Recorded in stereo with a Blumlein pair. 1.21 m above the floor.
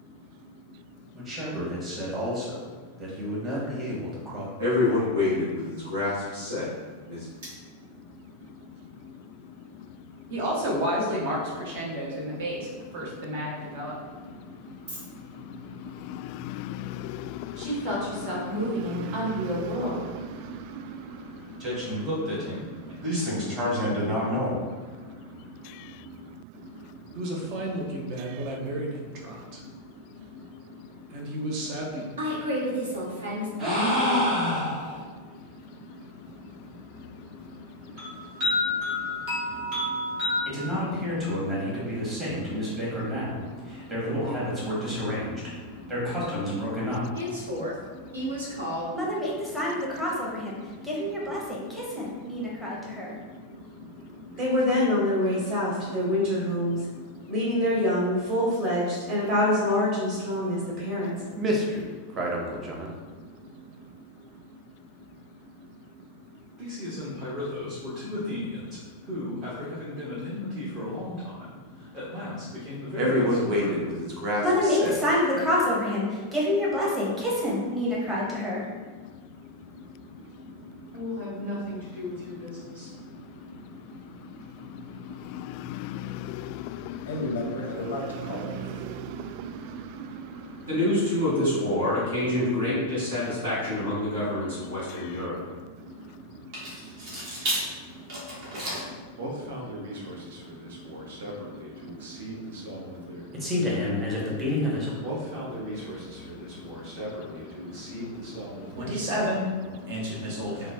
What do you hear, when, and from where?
1.1 s a man speaking: 25° right, 1.1 m
4.6 s a man speaking: 70° right, 0.8 m
7.4 s cutlery clinking: 60° right, 1.4 m
10.3 s a woman speaking: 50° right, 0.7 m
14.9 s a dropped coin: 45° right, 1.7 m
17.6 s a woman speaking: 40° right, 1.1 m
21.6 s a man speaking: 35° right, 1.5 m
23.0 s a man speaking: 40° right, 1.7 m
27.1 s a man speaking: 45° right, 0.6 m
32.2 s a woman speaking: 65° right, 0.8 m
33.6 s a gasp: 35° right, 1.4 m
38.0 s a chime: 40° right, 1.2 m
40.5 s a man speaking: 25° right, 1.2 m
47.1 s a woman speaking: 70° right, 0.7 m
48.9 s a woman speaking: 5° right, 0.7 m
54.4 s a woman speaking: 50° right, 1.4 m
61.4 s a man speaking: 25° right, 0.5 m
66.6 s a man speaking: 35° right, 0.8 m
73.0 s a man speaking: 40° right, 0.7 m
74.4 s a woman speaking: 20° right, 0.9 m
80.9 s a woman speaking: 70° right, 1.8 m
87.1 s a man speaking: 70° left, 0.6 m
90.7 s a man speaking: 70° right, 1.7 m
96.5 s keys jangling: 45° right, 0.9 m
99.2 s a man speaking: 60° right, 0.5 m
103.3 s a man speaking: 25° right, 0.8 m
105.0 s a man speaking: 45° right, 0.9 m
108.8 s a man speaking: 55° right, 0.7 m